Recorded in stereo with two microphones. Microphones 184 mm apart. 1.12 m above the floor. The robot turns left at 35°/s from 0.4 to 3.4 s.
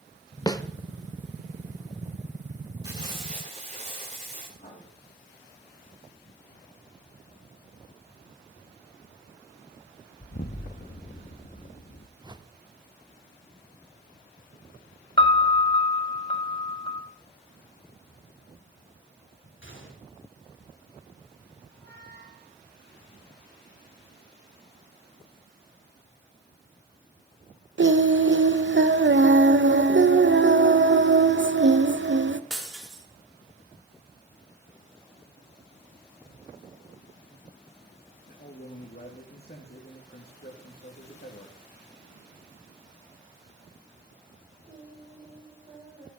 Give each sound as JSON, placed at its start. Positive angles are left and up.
{"t": 0.5, "sound": "a snare drum", "side_deg": 20, "distance_m": 0.9}
{"t": 2.8, "sound": "frying", "side_deg": -20, "distance_m": 9.5}
{"t": 4.6, "sound": "writing", "side_deg": 35, "distance_m": 6.0}
{"t": 10.2, "sound": "an explosion", "side_deg": 45, "distance_m": 0.7}
{"t": 12.2, "sound": "a whoosh", "side_deg": -20, "distance_m": 0.9}
{"t": 15.2, "sound": "a piano", "side_deg": 25, "distance_m": 1.2}
{"t": 19.6, "sound": "a gunshot", "side_deg": 90, "distance_m": 4.0}
{"t": 21.7, "sound": "a squeak", "side_deg": -60, "distance_m": 2.0}
{"t": 27.8, "sound": "singing", "side_deg": -70, "distance_m": 0.7}
{"t": 32.5, "sound": "breaking glass", "side_deg": 0, "distance_m": 3.0}
{"t": 38.3, "sound": "a man speaking", "side_deg": 50, "distance_m": 1.9}
{"t": 44.6, "sound": "singing", "side_deg": -30, "distance_m": 6.5}